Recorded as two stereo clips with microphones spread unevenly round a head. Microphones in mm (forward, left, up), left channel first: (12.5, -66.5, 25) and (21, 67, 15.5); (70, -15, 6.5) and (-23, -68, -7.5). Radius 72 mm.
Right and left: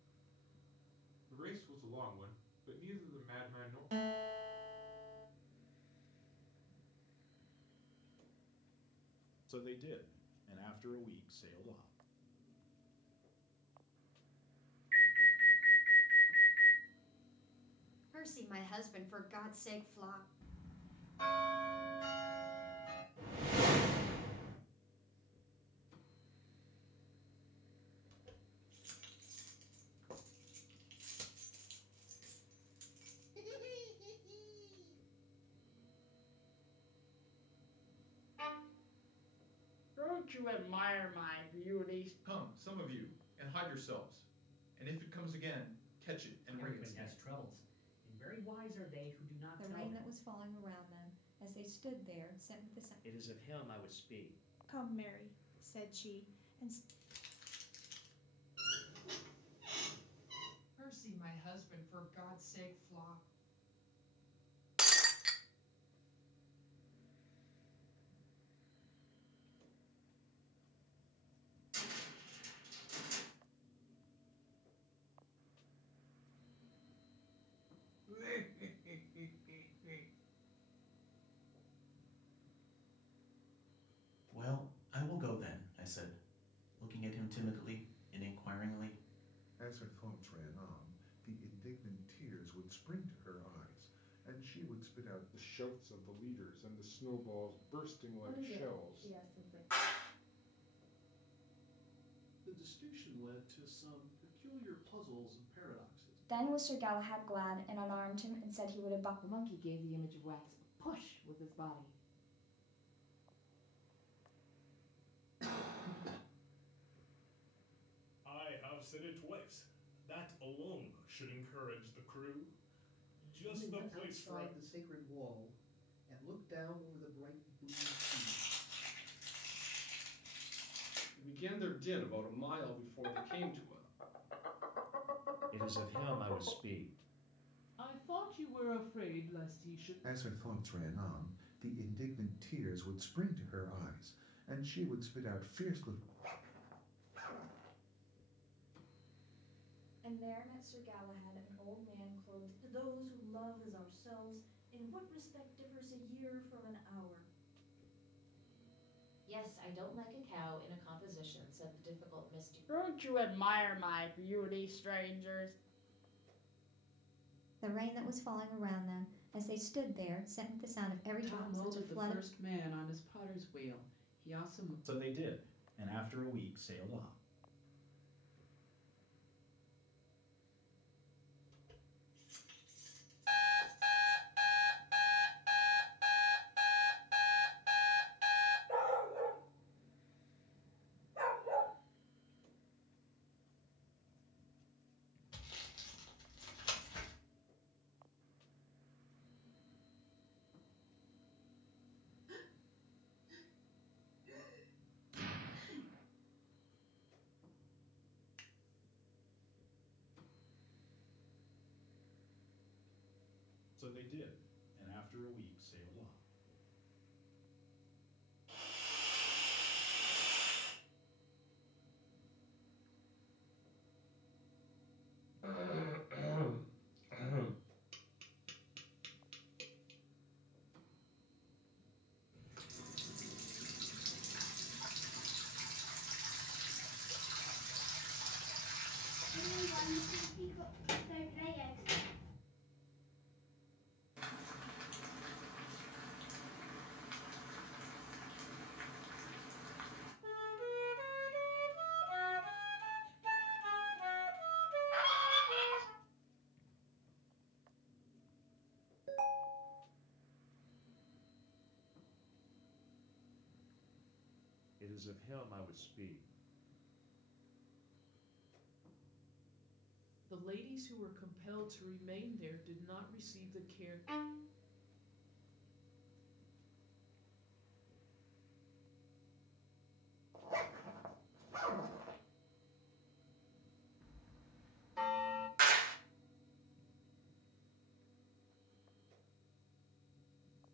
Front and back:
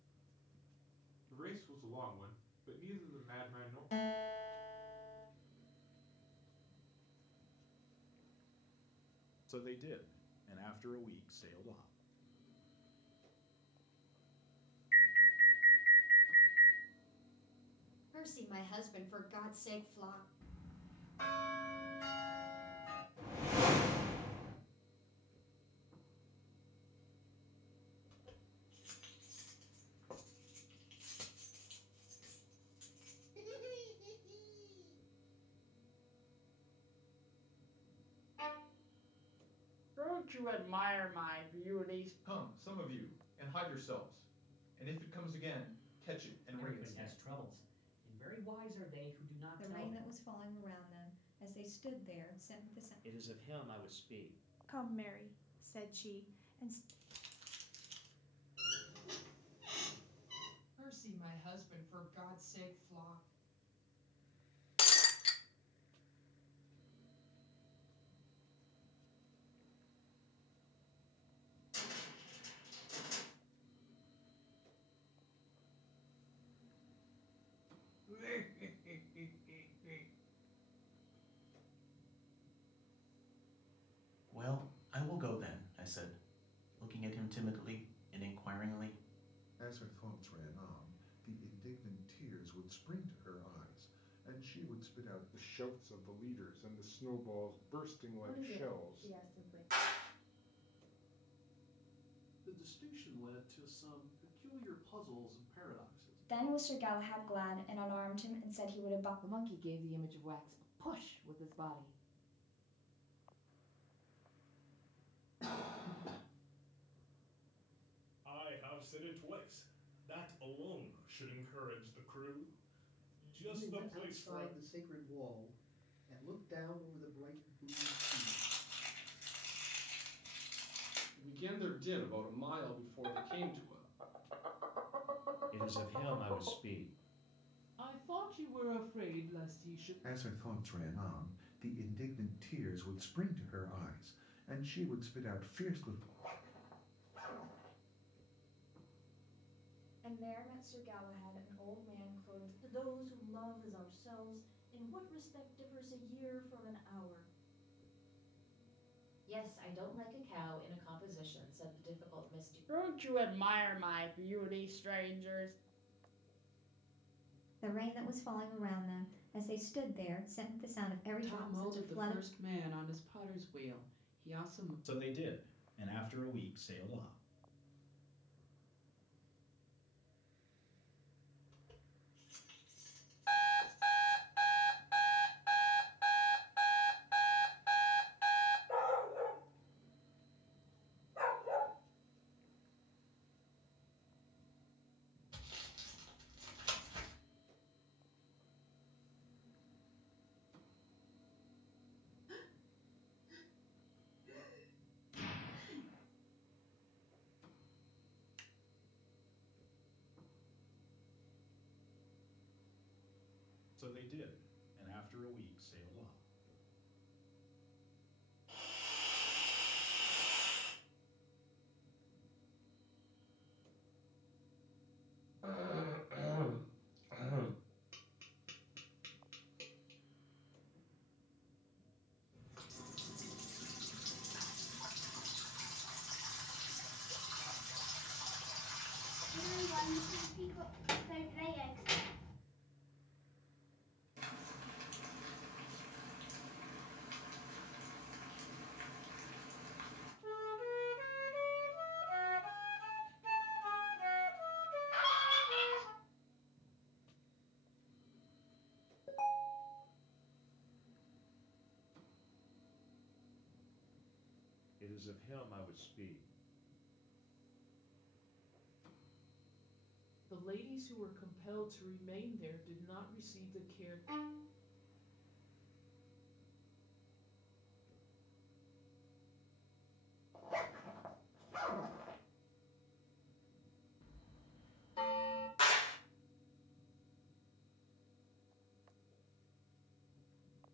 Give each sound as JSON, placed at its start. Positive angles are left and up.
{"t": 1.3, "sound": "a man speaking", "azimuth_deg": 140, "distance_m": 2.0}
{"t": 3.9, "sound": "a guitar", "azimuth_deg": 50, "distance_m": 0.7}
{"t": 9.5, "sound": "a man speaking", "azimuth_deg": -35, "distance_m": 0.5}
{"t": 14.9, "sound": "an alarm", "azimuth_deg": 70, "distance_m": 2.0}
{"t": 18.1, "sound": "a woman speaking", "azimuth_deg": -10, "distance_m": 1.0}
{"t": 20.4, "sound": "a bell", "azimuth_deg": -35, "distance_m": 1.4}
{"t": 23.2, "sound": "a whoosh", "azimuth_deg": 110, "distance_m": 1.7}
{"t": 28.1, "sound": "keys jangling", "azimuth_deg": 125, "distance_m": 0.8}
{"t": 33.4, "sound": "laughter", "azimuth_deg": 145, "distance_m": 1.4}
{"t": 38.4, "sound": "a violin", "azimuth_deg": -15, "distance_m": 1.1}
{"t": 40.0, "sound": "a woman speaking", "azimuth_deg": -95, "distance_m": 0.9}
{"t": 42.2, "sound": "a man speaking", "azimuth_deg": 100, "distance_m": 1.0}
{"t": 46.6, "sound": "a man speaking", "azimuth_deg": -120, "distance_m": 1.7}
{"t": 49.6, "sound": "a woman speaking", "azimuth_deg": 45, "distance_m": 0.8}
{"t": 53.0, "sound": "a man speaking", "azimuth_deg": -130, "distance_m": 0.8}
{"t": 54.7, "sound": "a woman speaking", "azimuth_deg": -45, "distance_m": 0.7}
{"t": 56.9, "sound": "crumpling", "azimuth_deg": -120, "distance_m": 0.7}
{"t": 58.6, "sound": "a squeak", "azimuth_deg": 145, "distance_m": 1.8}
{"t": 60.8, "sound": "a woman speaking", "azimuth_deg": -130, "distance_m": 1.6}
{"t": 64.8, "sound": "breaking glass", "azimuth_deg": 0, "distance_m": 0.5}
{"t": 71.7, "sound": "a cupboard door", "azimuth_deg": 100, "distance_m": 1.9}
{"t": 78.1, "sound": "laughter", "azimuth_deg": 130, "distance_m": 0.6}
{"t": 84.3, "sound": "a man speaking", "azimuth_deg": -75, "distance_m": 1.3}
{"t": 89.6, "sound": "a man speaking", "azimuth_deg": -20, "distance_m": 1.1}
{"t": 95.3, "sound": "a man speaking", "azimuth_deg": -40, "distance_m": 0.6}
{"t": 98.2, "sound": "a woman speaking", "azimuth_deg": 115, "distance_m": 1.7}
{"t": 99.7, "sound": "a clap", "azimuth_deg": -170, "distance_m": 1.0}
{"t": 102.5, "sound": "a man speaking", "azimuth_deg": 110, "distance_m": 2.0}
{"t": 106.3, "sound": "a woman speaking", "azimuth_deg": 35, "distance_m": 0.9}
{"t": 109.2, "sound": "a woman speaking", "azimuth_deg": -120, "distance_m": 0.6}
{"t": 115.4, "sound": "a cough", "azimuth_deg": 110, "distance_m": 0.5}
{"t": 118.2, "sound": "a man speaking", "azimuth_deg": -135, "distance_m": 1.6}
{"t": 123.5, "sound": "a man speaking", "azimuth_deg": 135, "distance_m": 1.8}
{"t": 127.7, "sound": "chopping", "azimuth_deg": -35, "distance_m": 1.3}
{"t": 131.2, "sound": "a man speaking", "azimuth_deg": -125, "distance_m": 1.2}
{"t": 133.0, "sound": "laughter", "azimuth_deg": -120, "distance_m": 0.7}
{"t": 135.5, "sound": "a man speaking", "azimuth_deg": 55, "distance_m": 0.7}
{"t": 137.8, "sound": "a woman speaking", "azimuth_deg": -140, "distance_m": 0.6}
{"t": 140.0, "sound": "a man speaking", "azimuth_deg": 130, "distance_m": 0.8}
{"t": 146.1, "sound": "a zipper", "azimuth_deg": 105, "distance_m": 0.7}
{"t": 150.0, "sound": "a woman speaking", "azimuth_deg": 130, "distance_m": 1.6}
{"t": 152.6, "sound": "a woman speaking", "azimuth_deg": 95, "distance_m": 1.7}
{"t": 159.3, "sound": "a woman speaking", "azimuth_deg": 130, "distance_m": 1.8}
{"t": 162.7, "sound": "a woman speaking", "azimuth_deg": -150, "distance_m": 0.5}
{"t": 167.6, "sound": "a woman speaking", "azimuth_deg": 105, "distance_m": 0.6}
{"t": 171.2, "sound": "a woman speaking", "azimuth_deg": -130, "distance_m": 1.0}
{"t": 174.8, "sound": "a man speaking", "azimuth_deg": 15, "distance_m": 1.0}
{"t": 181.5, "sound": "keys jangling", "azimuth_deg": 130, "distance_m": 1.8}
{"t": 183.3, "sound": "an alarm clock", "azimuth_deg": 90, "distance_m": 0.5}
{"t": 188.7, "sound": "a dog barking", "azimuth_deg": 135, "distance_m": 1.4}
{"t": 195.3, "sound": "sawing", "azimuth_deg": -145, "distance_m": 1.0}
{"t": 202.3, "sound": "a gasp", "azimuth_deg": 115, "distance_m": 1.7}
{"t": 205.1, "sound": "an explosion", "azimuth_deg": 65, "distance_m": 0.6}
{"t": 208.4, "sound": "scissors", "azimuth_deg": -160, "distance_m": 0.6}
{"t": 213.8, "sound": "a man speaking", "azimuth_deg": -60, "distance_m": 1.4}
{"t": 218.5, "sound": "a hiss", "azimuth_deg": 130, "distance_m": 2.0}
{"t": 225.4, "sound": "a cough", "azimuth_deg": -105, "distance_m": 1.4}
{"t": 227.9, "sound": "tapping", "azimuth_deg": 135, "distance_m": 0.6}
{"t": 232.3, "sound": "a running tap", "azimuth_deg": 120, "distance_m": 0.8}
{"t": 239.3, "sound": "a child speaking", "azimuth_deg": -55, "distance_m": 1.4}
{"t": 244.2, "sound": "frying", "azimuth_deg": 170, "distance_m": 0.7}
{"t": 250.2, "sound": "a flute", "azimuth_deg": 135, "distance_m": 0.7}
{"t": 254.9, "sound": "a scream", "azimuth_deg": 15, "distance_m": 0.8}
{"t": 259.1, "sound": "a ringtone", "azimuth_deg": 105, "distance_m": 0.6}
{"t": 264.8, "sound": "a man speaking", "azimuth_deg": 105, "distance_m": 0.5}
{"t": 270.3, "sound": "a woman speaking", "azimuth_deg": 105, "distance_m": 0.9}
{"t": 274.1, "sound": "a violin", "azimuth_deg": 170, "distance_m": 0.6}
{"t": 280.3, "sound": "a zipper", "azimuth_deg": 135, "distance_m": 0.8}
{"t": 284.0, "sound": "a bell", "azimuth_deg": -5, "distance_m": 0.7}
{"t": 285.6, "sound": "a clap", "azimuth_deg": 90, "distance_m": 0.6}